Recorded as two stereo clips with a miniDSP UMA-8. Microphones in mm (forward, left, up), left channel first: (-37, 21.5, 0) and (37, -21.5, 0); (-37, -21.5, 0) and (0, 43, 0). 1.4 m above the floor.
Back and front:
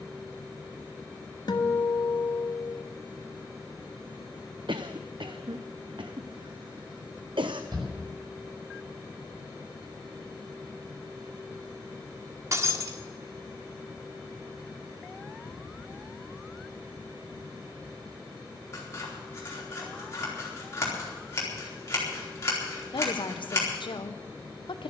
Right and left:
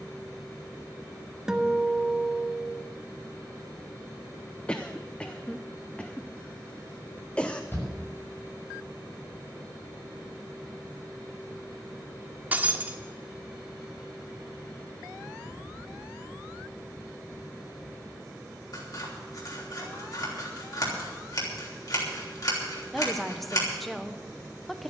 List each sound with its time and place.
1.5 s a guitar: 140° left, 1.1 m
4.7 s a cough: 45° right, 0.6 m
7.7 s a shout: 60° right, 6.5 m
12.5 s breaking glass: straight ahead, 1.2 m
18.7 s scissors: 155° right, 4.5 m
22.9 s a woman speaking: 150° left, 1.0 m